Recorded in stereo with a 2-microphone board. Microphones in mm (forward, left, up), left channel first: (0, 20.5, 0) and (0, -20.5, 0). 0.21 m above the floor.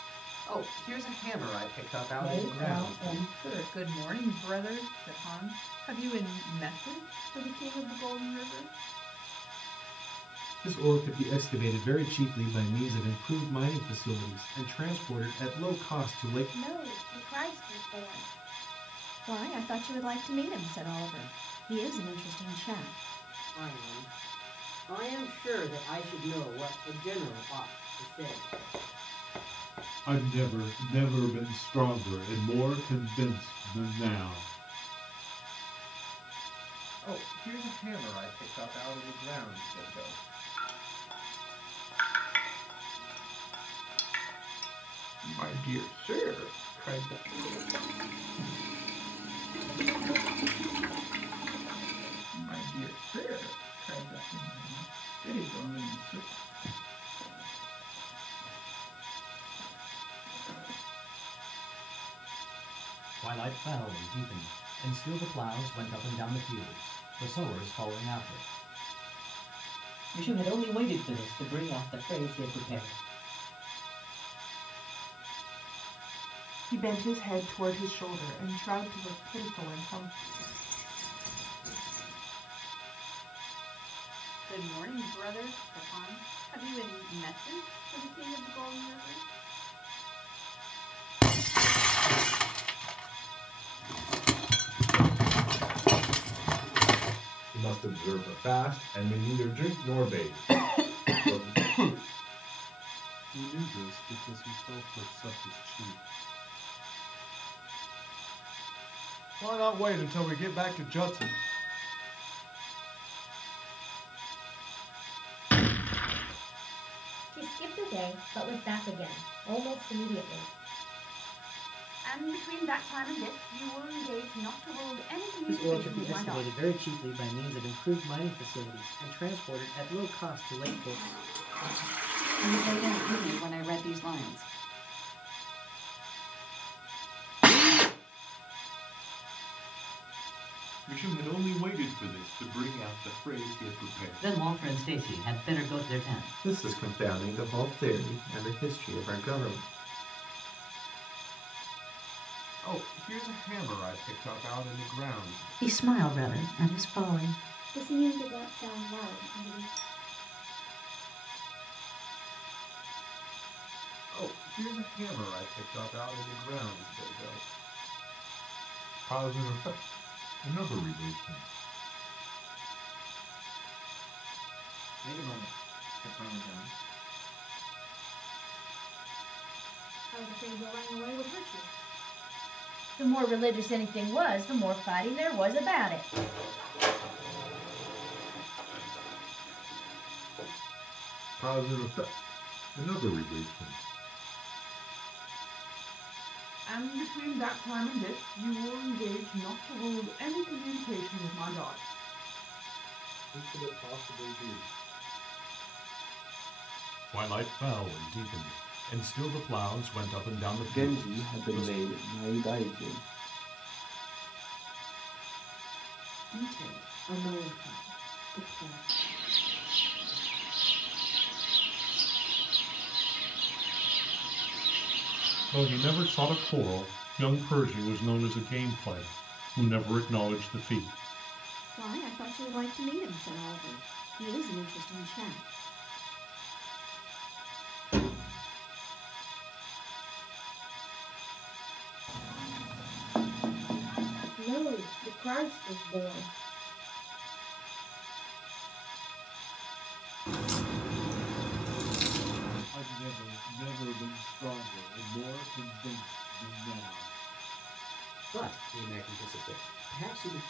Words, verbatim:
Oh, here's a hammer I picked up out in the ground. Good morning, brother, said Hans. Have you a message for the King of the Golden River? This ore could be excavated very cheaply by means of improved mining facilities and transported at low cost to Lake... No, the Christ was born. Why, I thought you would like to meet him, said Oliver. He is an interesting chap. I am. I am sure that I should know what a general ought to say. I've never, never been stronger and more convinced than now. Oh, here's a hammer I picked up out in the ground, Bimbo. My dear sir, cried the... My dear sir, cried Doctor Mortimer, it is only Mister Twilight fell and deepened, and still the plows went up and down the fields, the sowers following after. Michaux had only waited for this to bring out the phrase he had prepared. He bent his head toward his shoulder and tried to look pitiful and humble. Good morning, brother, said Hans. Have you any message for the King of the Golden River? He must observe the fast, and may neither drink nor bathe. He knew this because he felt her suck his cheek. Why not wait until we get back to Judson? She skipped a day, but was back again, almost immediately. And between that time and this, you will engage not to hold any communication with my daughter. This ore could be excavated very cheaply by means of improved mining facilities and transported at low cost to Lakeport. I was late in the evening when I read these lines. Michaux had only waited for this to bring out the phrase he had prepared. Then Walter and Stacy had better go to their tent. This is confounding the whole theory and the history of our government. Oh, here's a hammer I picked up out in the ground. He smiled, rather, at his folly. The singing did not sound loud under the... Oh, here's a hammer I picked up out in the ground, Bimbo. Cause and effect. Another relation. Wait a moment, said Farmer John. I was afraid your running away would hurt you. The more religious anything was, the more fighting there was about it. Cause and effect. Another relation. And between that time and this, you will engage not to hold any communication with my daughter. Who could it possibly be? Twilight fell and deepened, and still the plows went up and down the fields. Genji had been made Naidaijin. Detailed, a melancholy, the plan. Though he never sought a quarrel, young Pershing was known as a game fighter, who never acknowledged defeat. Why, I thought you would like to meet him, said Oliver. He is an interesting chap. No, the Christ was born. I've never, never been stronger and more convinced than now. But, the American persisted, perhaps you could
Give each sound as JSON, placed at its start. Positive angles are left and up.
{"t": 0.5, "sound": "a man speaking", "side_deg": -10, "distance_m": 1.7}
{"t": 2.2, "sound": "a woman speaking", "side_deg": -25, "distance_m": 2.5}
{"t": 3.7, "sound": "a woman speaking", "side_deg": -25, "distance_m": 1.1}
{"t": 10.6, "sound": "a man speaking", "side_deg": 40, "distance_m": 2.0}
{"t": 16.5, "sound": "a woman speaking", "side_deg": 20, "distance_m": 1.3}
{"t": 19.3, "sound": "a woman speaking", "side_deg": -20, "distance_m": 1.0}
{"t": 23.6, "sound": "a man speaking", "side_deg": 20, "distance_m": 3.0}
{"t": 28.3, "sound": "writing", "side_deg": -25, "distance_m": 2.0}
{"t": 30.1, "sound": "a man speaking", "side_deg": 15, "distance_m": 1.5}
{"t": 37.0, "sound": "a man speaking", "side_deg": -45, "distance_m": 3.5}
{"t": 40.6, "sound": "dripping", "side_deg": 50, "distance_m": 0.5}
{"t": 45.2, "sound": "a man speaking", "side_deg": 35, "distance_m": 1.5}
{"t": 47.2, "sound": "boiling", "side_deg": -65, "distance_m": 1.2}
{"t": 52.3, "sound": "a man speaking", "side_deg": -60, "distance_m": 3.0}
{"t": 56.3, "sound": "a drawer", "side_deg": -60, "distance_m": 2.5}
{"t": 63.2, "sound": "a man speaking", "side_deg": 25, "distance_m": 1.7}
{"t": 70.1, "sound": "a man speaking", "side_deg": 10, "distance_m": 5.5}
{"t": 76.7, "sound": "a woman speaking", "side_deg": 40, "distance_m": 1.8}
{"t": 80.2, "sound": "keys jangling", "side_deg": -55, "distance_m": 2.5}
{"t": 84.5, "sound": "a woman speaking", "side_deg": 35, "distance_m": 1.3}
{"t": 91.2, "sound": "breaking glass", "side_deg": 25, "distance_m": 0.7}
{"t": 97.5, "sound": "a man speaking", "side_deg": -25, "distance_m": 3.5}
{"t": 100.5, "sound": "a cough", "side_deg": 35, "distance_m": 1.4}
{"t": 103.3, "sound": "a man speaking", "side_deg": 10, "distance_m": 2.5}
{"t": 109.4, "sound": "a man speaking", "side_deg": 15, "distance_m": 1.1}
{"t": 111.2, "sound": "a guitar", "side_deg": 30, "distance_m": 0.9}
{"t": 115.5, "sound": "an explosion", "side_deg": 45, "distance_m": 0.6}
{"t": 117.3, "sound": "a woman speaking", "side_deg": -60, "distance_m": 3.0}
{"t": 122.0, "sound": "a woman speaking", "side_deg": 20, "distance_m": 1.5}
{"t": 125.5, "sound": "a man speaking", "side_deg": -45, "distance_m": 2.0}
{"t": 130.7, "sound": "a toilet flushing", "side_deg": -50, "distance_m": 1.5}
{"t": 132.4, "sound": "a woman speaking", "side_deg": 15, "distance_m": 1.4}
{"t": 137.4, "sound": "a drill", "side_deg": -35, "distance_m": 1.6}
{"t": 140.9, "sound": "a man speaking", "side_deg": -45, "distance_m": 2.0}
{"t": 144.2, "sound": "a man speaking", "side_deg": -30, "distance_m": 2.0}
{"t": 146.4, "sound": "a man speaking", "side_deg": -30, "distance_m": 2.5}
{"t": 152.6, "sound": "a man speaking", "side_deg": 30, "distance_m": 1.7}
{"t": 155.6, "sound": "a woman speaking", "side_deg": 20, "distance_m": 1.0}
{"t": 157.7, "sound": "a woman speaking", "side_deg": 15, "distance_m": 5.0}
{"t": 159.8, "sound": "a clink", "side_deg": 5, "distance_m": 1.2}
{"t": 164.1, "sound": "a man speaking", "side_deg": 30, "distance_m": 2.0}
{"t": 169.1, "sound": "a man speaking", "side_deg": 30, "distance_m": 1.1}
{"t": 175.0, "sound": "a man speaking", "side_deg": 5, "distance_m": 3.0}
{"t": 180.1, "sound": "a woman speaking", "side_deg": -5, "distance_m": 2.5}
{"t": 183.0, "sound": "a woman speaking", "side_deg": -30, "distance_m": 1.1}
{"t": 186.1, "sound": "a sliding door", "side_deg": 25, "distance_m": 4.0}
{"t": 191.4, "sound": "a man speaking", "side_deg": 40, "distance_m": 3.5}
{"t": 196.7, "sound": "a woman speaking", "side_deg": -30, "distance_m": 1.3}
{"t": 203.3, "sound": "a man speaking", "side_deg": 20, "distance_m": 5.0}
{"t": 207.1, "sound": "a man speaking", "side_deg": 35, "distance_m": 1.4}
{"t": 210.7, "sound": "a man speaking", "side_deg": -15, "distance_m": 1.0}
{"t": 216.3, "sound": "a woman speaking", "side_deg": 15, "distance_m": 3.5}
{"t": 218.9, "sound": "a bird", "side_deg": -35, "distance_m": 1.5}
{"t": 225.5, "sound": "a man speaking", "side_deg": 15, "distance_m": 1.2}
{"t": 231.8, "sound": "a woman speaking", "side_deg": -25, "distance_m": 1.3}
{"t": 237.9, "sound": "a thud", "side_deg": -75, "distance_m": 3.0}
{"t": 242.1, "sound": "knocking", "side_deg": 0, "distance_m": 1.0}
{"t": 244.4, "sound": "a woman speaking", "side_deg": 15, "distance_m": 4.5}
{"t": 250.3, "sound": "a crack", "side_deg": 15, "distance_m": 2.0}
{"t": 252.7, "sound": "a man speaking", "side_deg": -5, "distance_m": 5.0}
{"t": 258.3, "sound": "a man speaking", "side_deg": 25, "distance_m": 3.0}